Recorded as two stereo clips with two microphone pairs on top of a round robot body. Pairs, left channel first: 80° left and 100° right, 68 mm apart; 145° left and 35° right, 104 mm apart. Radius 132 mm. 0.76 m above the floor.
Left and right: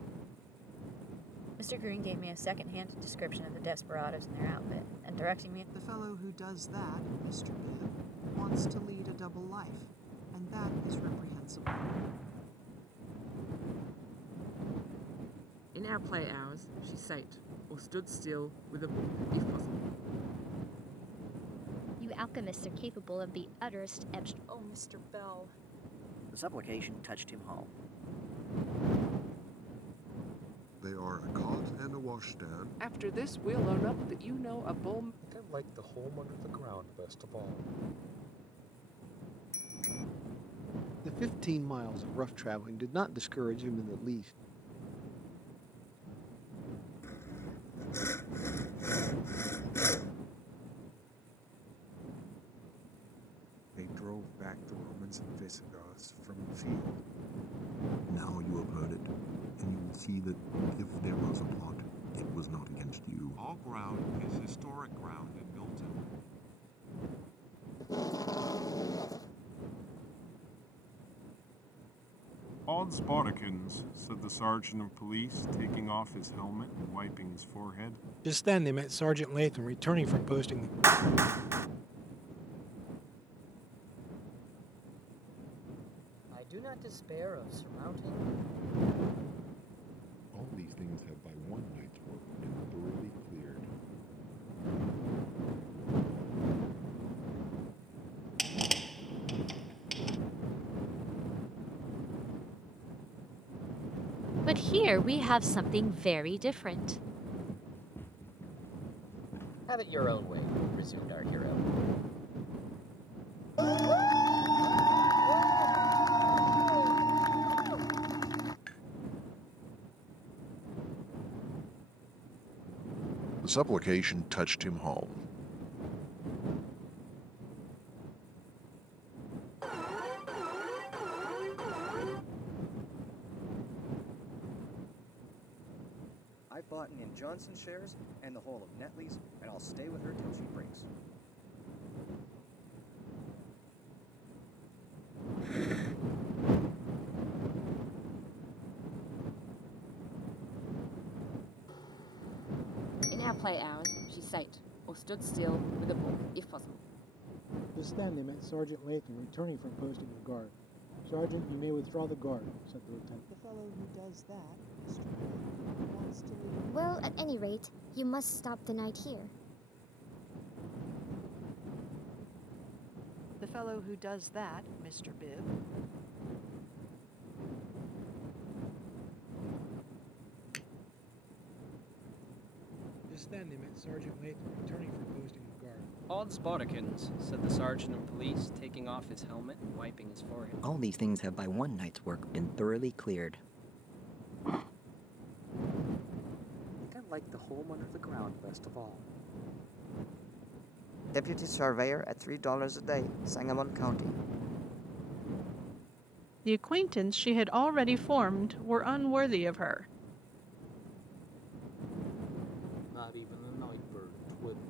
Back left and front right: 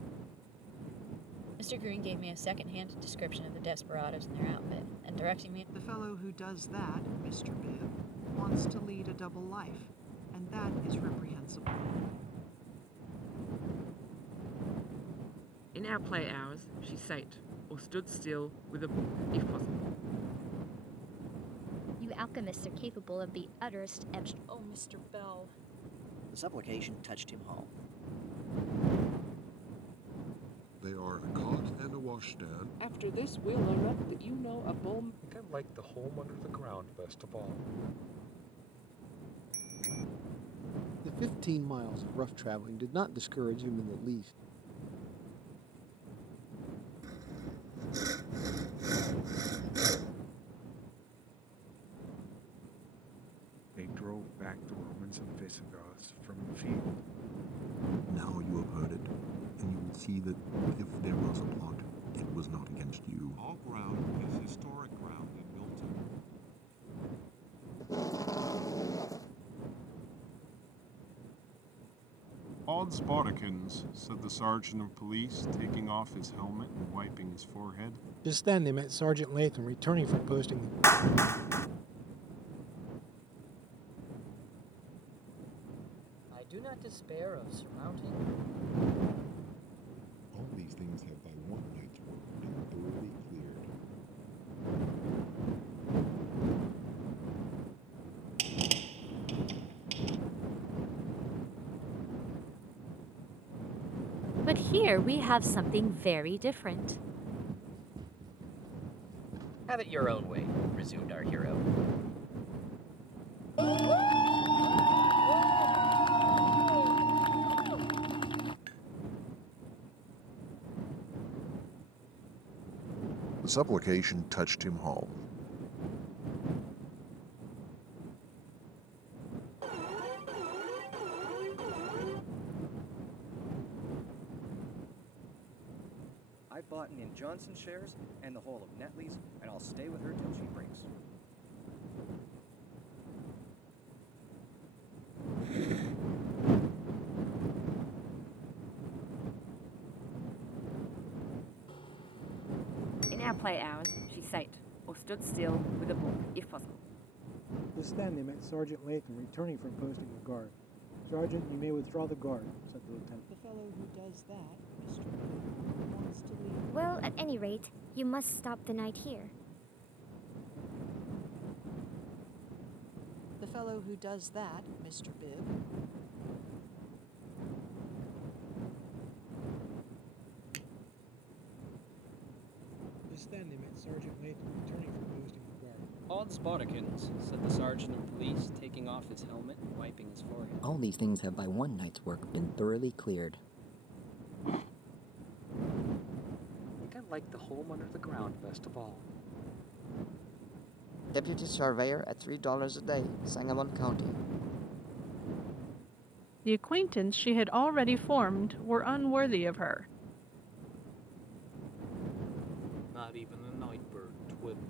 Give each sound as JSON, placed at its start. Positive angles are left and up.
{"t": 1.6, "sound": "a woman speaking", "azimuth_deg": -55}
{"t": 5.7, "sound": "a woman speaking", "azimuth_deg": -140}
{"t": 11.7, "sound": "an explosion", "azimuth_deg": -10}
{"t": 15.8, "sound": "a woman speaking", "azimuth_deg": -135}
{"t": 22.0, "sound": "a woman speaking", "azimuth_deg": -105}
{"t": 24.5, "sound": "a woman speaking", "azimuth_deg": -75}
{"t": 26.3, "sound": "a man speaking", "azimuth_deg": -45}
{"t": 30.8, "sound": "a man speaking", "azimuth_deg": -70}
{"t": 32.8, "sound": "a woman speaking", "azimuth_deg": 165}
{"t": 35.2, "sound": "a man speaking", "azimuth_deg": -115}
{"t": 39.5, "sound": "a bicycle bell", "azimuth_deg": 30}
{"t": 41.0, "sound": "a man speaking", "azimuth_deg": -40}
{"t": 47.0, "sound": "sawing", "azimuth_deg": 25}
{"t": 53.8, "sound": "a man speaking", "azimuth_deg": -110}
{"t": 58.0, "sound": "a man speaking", "azimuth_deg": 30}
{"t": 63.4, "sound": "a man speaking", "azimuth_deg": -20}
{"t": 67.8, "sound": "tape being pulled", "azimuth_deg": 95}
{"t": 72.7, "sound": "a man speaking", "azimuth_deg": 25}
{"t": 78.2, "sound": "a man speaking", "azimuth_deg": -30}
{"t": 80.8, "sound": "a clap", "azimuth_deg": -150}
{"t": 86.3, "sound": "a man speaking", "azimuth_deg": -80}
{"t": 90.3, "sound": "a man speaking", "azimuth_deg": -35}
{"t": 98.4, "sound": "crushing", "azimuth_deg": -10}
{"t": 104.5, "sound": "a woman speaking", "azimuth_deg": -80}
{"t": 107.5, "sound": "running footsteps", "azimuth_deg": 15}
{"t": 109.7, "sound": "a man speaking", "azimuth_deg": 55}
{"t": 113.6, "sound": "a clap", "azimuth_deg": 105}
{"t": 118.7, "sound": "tapping", "azimuth_deg": 0}
{"t": 123.4, "sound": "a man speaking", "azimuth_deg": -55}
{"t": 129.6, "sound": "an alarm", "azimuth_deg": -20}
{"t": 136.5, "sound": "a man speaking", "azimuth_deg": 30}
{"t": 145.4, "sound": "a drawer", "azimuth_deg": -5}
{"t": 151.7, "sound": "a bicycle bell", "azimuth_deg": 100}
{"t": 153.1, "sound": "a woman speaking", "azimuth_deg": 75}
{"t": 157.8, "sound": "a man speaking", "azimuth_deg": 85}
{"t": 163.3, "sound": "a woman speaking", "azimuth_deg": -70}
{"t": 166.7, "sound": "a woman speaking", "azimuth_deg": 75}
{"t": 173.4, "sound": "a woman speaking", "azimuth_deg": -50}
{"t": 180.5, "sound": "a finger snap", "azimuth_deg": -5}
{"t": 183.1, "sound": "a man speaking", "azimuth_deg": -25}
{"t": 186.1, "sound": "a man speaking", "azimuth_deg": -25}
{"t": 190.6, "sound": "a man speaking", "azimuth_deg": 165}
{"t": 194.4, "sound": "a thud", "azimuth_deg": 140}
{"t": 196.8, "sound": "a man speaking", "azimuth_deg": -135}
{"t": 201.1, "sound": "a man speaking", "azimuth_deg": 120}
{"t": 206.4, "sound": "a woman speaking", "azimuth_deg": -150}
{"t": 212.9, "sound": "a man speaking", "azimuth_deg": 50}